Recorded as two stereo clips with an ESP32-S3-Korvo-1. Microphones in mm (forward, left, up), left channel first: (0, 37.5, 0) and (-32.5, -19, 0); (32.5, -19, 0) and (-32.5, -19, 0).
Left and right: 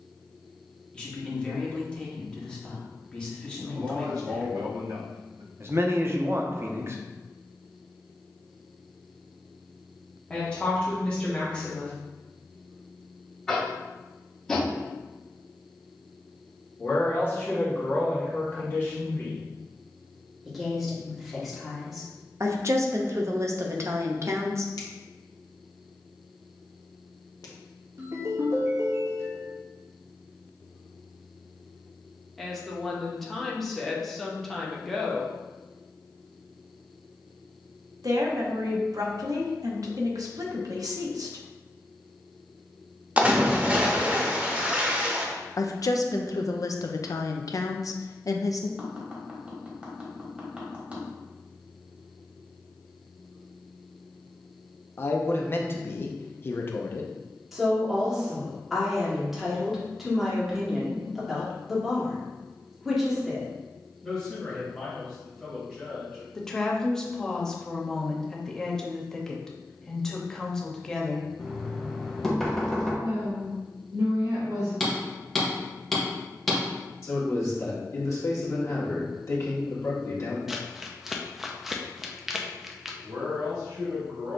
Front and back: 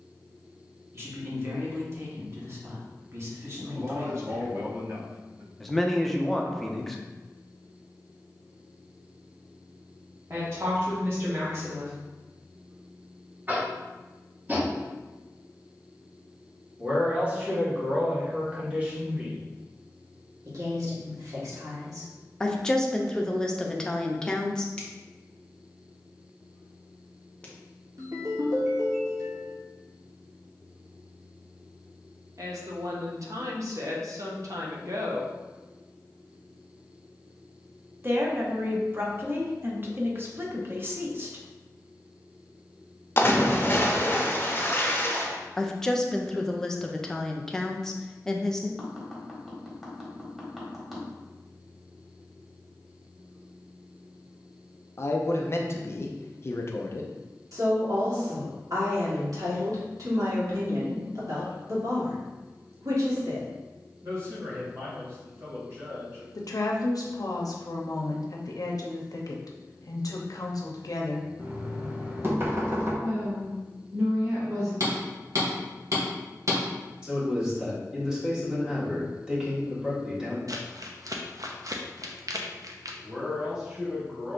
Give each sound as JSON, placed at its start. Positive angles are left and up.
{"t": 0.9, "sound": "a man speaking", "azimuth_deg": 135, "distance_m": 1.5}
{"t": 3.7, "sound": "a man speaking", "azimuth_deg": -140, "distance_m": 1.5}
{"t": 5.6, "sound": "a man speaking", "azimuth_deg": -85, "distance_m": 0.6}
{"t": 10.3, "sound": "a woman speaking", "azimuth_deg": 135, "distance_m": 1.3}
{"t": 13.5, "sound": "tapping", "azimuth_deg": 135, "distance_m": 1.2}
{"t": 16.8, "sound": "a man speaking", "azimuth_deg": 115, "distance_m": 1.9}
{"t": 20.4, "sound": "a woman speaking", "azimuth_deg": 150, "distance_m": 1.6}
{"t": 22.4, "sound": "a woman speaking", "azimuth_deg": -80, "distance_m": 0.6}
{"t": 24.8, "sound": "a finger snap", "azimuth_deg": 70, "distance_m": 0.9}
{"t": 28.0, "sound": "a ringtone", "azimuth_deg": -160, "distance_m": 1.6}
{"t": 32.4, "sound": "a woman speaking", "azimuth_deg": 150, "distance_m": 0.8}
{"t": 38.0, "sound": "a woman speaking", "azimuth_deg": -130, "distance_m": 0.9}
{"t": 43.2, "sound": "a splash", "azimuth_deg": -55, "distance_m": 0.7}
{"t": 45.6, "sound": "a woman speaking", "azimuth_deg": 80, "distance_m": 0.5}
{"t": 48.8, "sound": "tapping", "azimuth_deg": -105, "distance_m": 1.3}
{"t": 55.0, "sound": "a man speaking", "azimuth_deg": 25, "distance_m": 0.6}
{"t": 57.5, "sound": "a woman speaking", "azimuth_deg": 155, "distance_m": 1.8}
{"t": 64.0, "sound": "a man speaking", "azimuth_deg": 145, "distance_m": 2.0}
{"t": 66.3, "sound": "a woman speaking", "azimuth_deg": -20, "distance_m": 0.8}
{"t": 71.4, "sound": "knocking", "azimuth_deg": 145, "distance_m": 1.1}
{"t": 73.0, "sound": "a woman speaking", "azimuth_deg": -135, "distance_m": 2.0}
{"t": 74.8, "sound": "hammering", "azimuth_deg": 150, "distance_m": 1.3}
{"t": 77.0, "sound": "a man speaking", "azimuth_deg": 105, "distance_m": 1.7}
{"t": 80.5, "sound": "crumpling", "azimuth_deg": 155, "distance_m": 0.5}
{"t": 83.0, "sound": "a man speaking", "azimuth_deg": -100, "distance_m": 1.3}